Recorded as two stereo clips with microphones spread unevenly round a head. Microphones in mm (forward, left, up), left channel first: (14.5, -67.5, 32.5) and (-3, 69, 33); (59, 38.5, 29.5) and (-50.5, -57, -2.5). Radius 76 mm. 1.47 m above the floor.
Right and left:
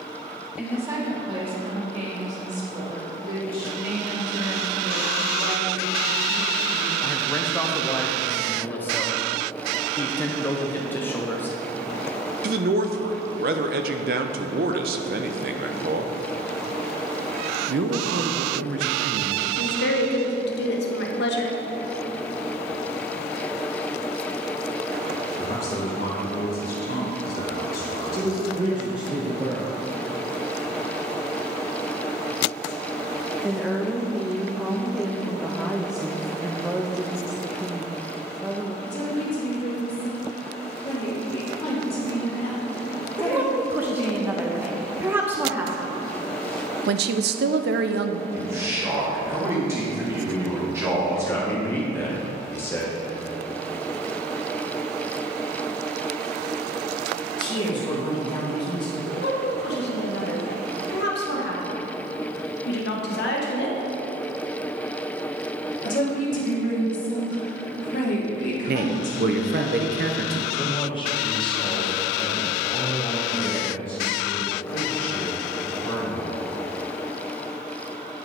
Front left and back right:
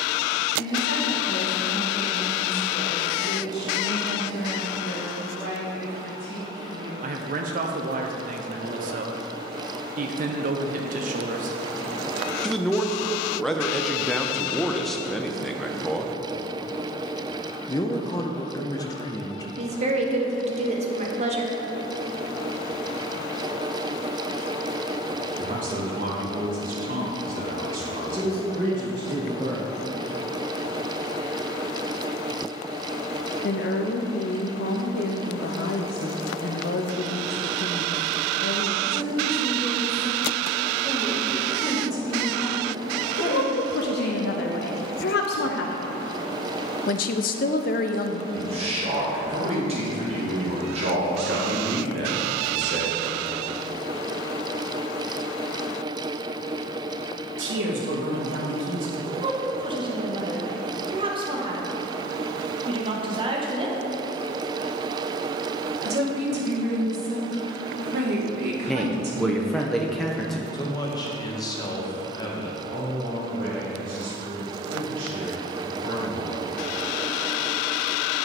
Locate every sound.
0.6 s a woman speaking: 15° left, 1.6 m; by 6.9 s 80° left, 5.5 m
7.0 s a man speaking: 160° right, 0.6 m
12.4 s a man speaking: 125° left, 0.5 m
17.7 s a man speaking: 105° left, 0.7 m
19.6 s a woman speaking: 90° right, 1.0 m
25.4 s a man speaking: 105° right, 2.5 m
28.1 s a man speaking: 155° left, 1.8 m
33.4 s a woman speaking: 10° left, 0.5 m
38.9 s a woman speaking: 25° right, 1.2 m
43.2 s a woman speaking: 20° left, 0.6 m
46.9 s a woman speaking: 85° left, 0.5 m
48.3 s a man speaking: 170° left, 2.5 m
51.1 s a man speaking: 160° right, 1.5 m
57.4 s a man speaking: 145° right, 1.8 m
59.1 s a woman speaking: 80° right, 1.5 m
65.8 s a woman speaking: 120° right, 1.6 m
68.7 s a man speaking: 125° left, 0.5 m
70.5 s a man speaking: 25° right, 1.3 m
72.7 s a man speaking: 140° right, 2.0 m